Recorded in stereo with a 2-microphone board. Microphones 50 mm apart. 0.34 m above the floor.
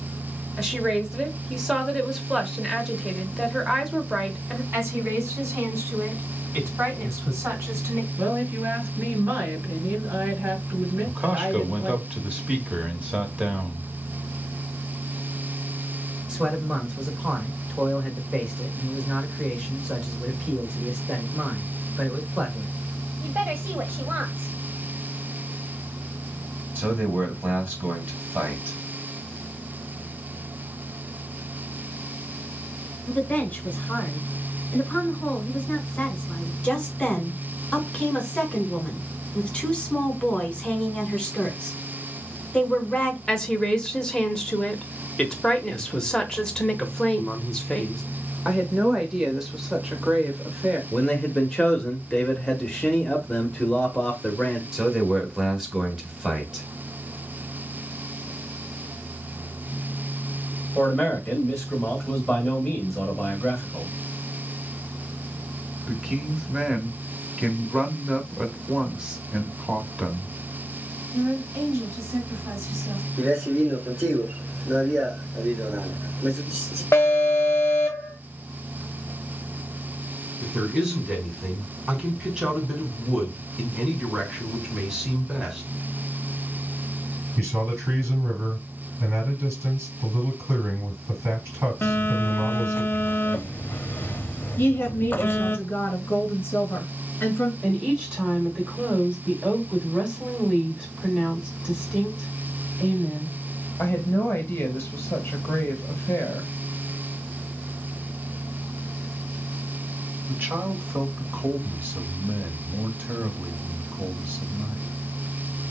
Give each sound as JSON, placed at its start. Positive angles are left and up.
{"t": 0.6, "sound": "a woman speaking", "side_deg": -10, "distance_m": 0.9}
{"t": 4.7, "sound": "a woman speaking", "side_deg": -60, "distance_m": 2.5}
{"t": 8.2, "sound": "a woman speaking", "side_deg": -45, "distance_m": 2.0}
{"t": 11.1, "sound": "a man speaking", "side_deg": -30, "distance_m": 1.1}
{"t": 16.3, "sound": "a man speaking", "side_deg": -20, "distance_m": 1.3}
{"t": 23.2, "sound": "a woman speaking", "side_deg": -40, "distance_m": 1.4}
{"t": 26.8, "sound": "a man speaking", "side_deg": -40, "distance_m": 1.9}
{"t": 33.1, "sound": "a woman speaking", "side_deg": 30, "distance_m": 1.2}
{"t": 36.6, "sound": "a woman speaking", "side_deg": 20, "distance_m": 1.3}
{"t": 43.3, "sound": "a woman speaking", "side_deg": 15, "distance_m": 0.8}
{"t": 48.5, "sound": "a woman speaking", "side_deg": -10, "distance_m": 0.9}
{"t": 50.9, "sound": "a man speaking", "side_deg": 15, "distance_m": 0.8}
{"t": 54.7, "sound": "a man speaking", "side_deg": -10, "distance_m": 1.4}
{"t": 60.8, "sound": "a man speaking", "side_deg": 5, "distance_m": 1.6}
{"t": 65.9, "sound": "a man speaking", "side_deg": -20, "distance_m": 0.8}
{"t": 71.1, "sound": "a woman speaking", "side_deg": -60, "distance_m": 2.0}
{"t": 73.2, "sound": "a man speaking", "side_deg": -25, "distance_m": 1.2}
{"t": 76.9, "sound": "an alarm", "side_deg": 55, "distance_m": 1.0}
{"t": 80.4, "sound": "a man speaking", "side_deg": -10, "distance_m": 1.5}
{"t": 87.4, "sound": "a man speaking", "side_deg": -60, "distance_m": 2.5}
{"t": 91.8, "sound": "a phone buzzing", "side_deg": 45, "distance_m": 0.5}
{"t": 94.6, "sound": "a woman speaking", "side_deg": 50, "distance_m": 1.7}
{"t": 97.6, "sound": "a woman speaking", "side_deg": -20, "distance_m": 1.4}
{"t": 103.8, "sound": "a woman speaking", "side_deg": 50, "distance_m": 2.0}
{"t": 110.3, "sound": "a man speaking", "side_deg": -40, "distance_m": 1.2}